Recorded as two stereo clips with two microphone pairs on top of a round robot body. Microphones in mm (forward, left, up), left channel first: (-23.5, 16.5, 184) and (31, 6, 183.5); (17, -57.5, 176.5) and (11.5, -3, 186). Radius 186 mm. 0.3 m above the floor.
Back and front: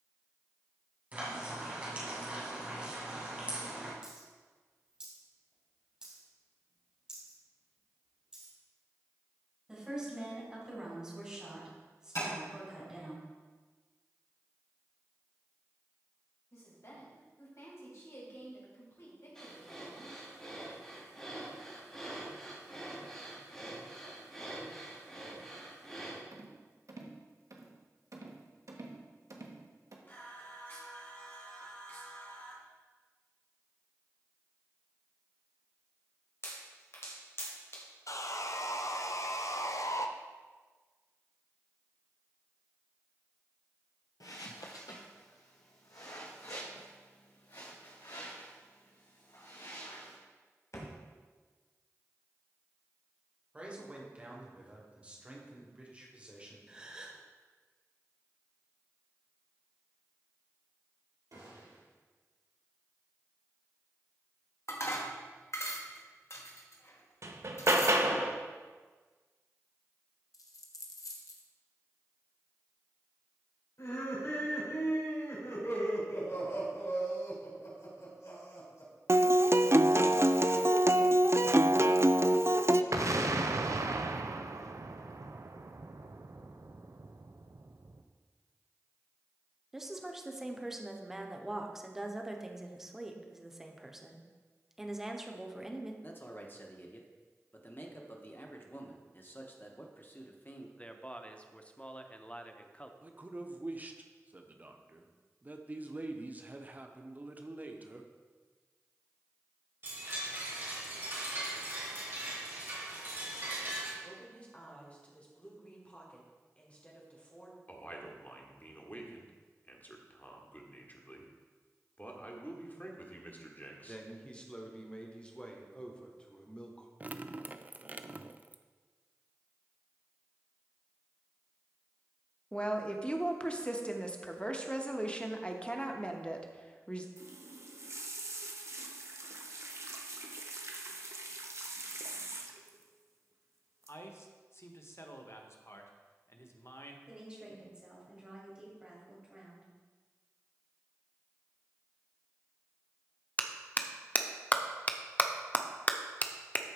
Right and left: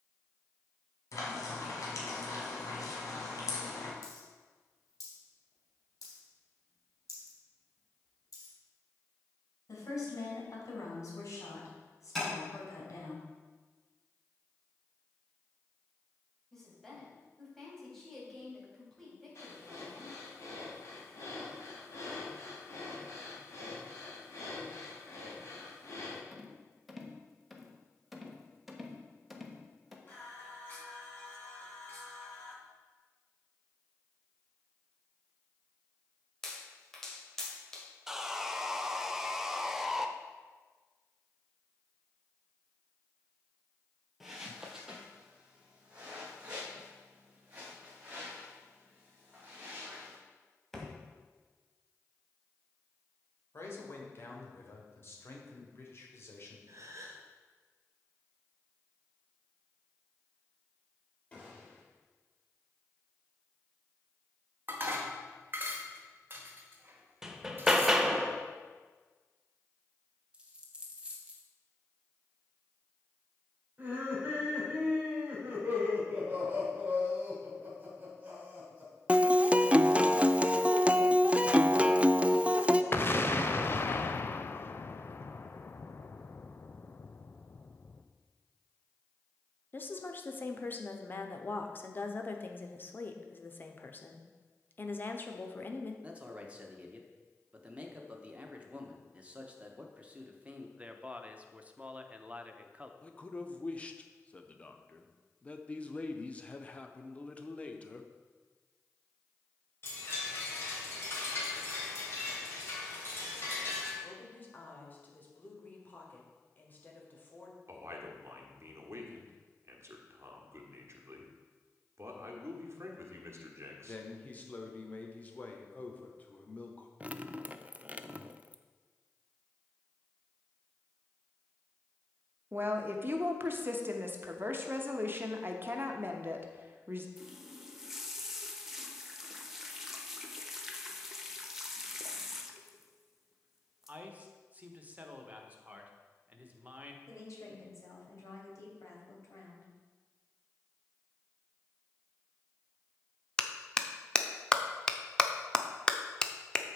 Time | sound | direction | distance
1.1 | frying | 75° right | 2.5 m
4.0 | a dropped coin | 90° right | 3.5 m
9.7 | a woman speaking | 90° right | 3.5 m
12.2 | tapping | 170° right | 4.5 m
16.5 | a woman speaking | 165° right | 3.5 m
19.4 | breathing | 115° right | 3 m
26.3 | a rattle | 5° left | 1.3 m
30.1 | singing | 140° right | 3.5 m
36.4 | a pop | 160° right | 2 m
38.1 | sawing | 175° right | 0.7 m
44.2 | footsteps | 175° left | 0.6 m
50.7 | a thud | 165° right | 1.7 m
53.5 | a man speaking | 75° right | 2.5 m
56.7 | a gasp | 65° left | 1.1 m
61.3 | a gunshot | 15° right | 3.5 m
64.7 | dishes clattering | 150° left | 1.5 m
67.2 | hammering | 10° left | 1.1 m
70.3 | a dropped coin | 170° left | 0.9 m
73.8 | laughter | 160° left | 4 m
79.1 | a guitar | 20° left | 0.5 m
82.9 | an explosion | 35° right | 0.6 m
89.7 | a woman speaking | 90° right | 1.2 m
96.0 | a man speaking | 165° left | 1.2 m
100.8 | a man speaking | 150° left | 0.9 m
103.0 | a man speaking | 50° right | 1.1 m
109.8 | a chime | 50° right | 3 m
114.0 | a woman speaking | 125° right | 2 m
117.7 | a man speaking | 125° left | 1.7 m
123.8 | a man speaking | 125° right | 1.5 m
127.0 | dripping | 25° left | 0.6 m
132.5 | a woman speaking | 120° left | 1.2 m
137.2 | a running tap | 5° left | 1.1 m
143.9 | a man speaking | 160° left | 1.3 m
147.1 | a woman speaking | 80° right | 2.5 m
153.4 | a clap | 140° right | 0.8 m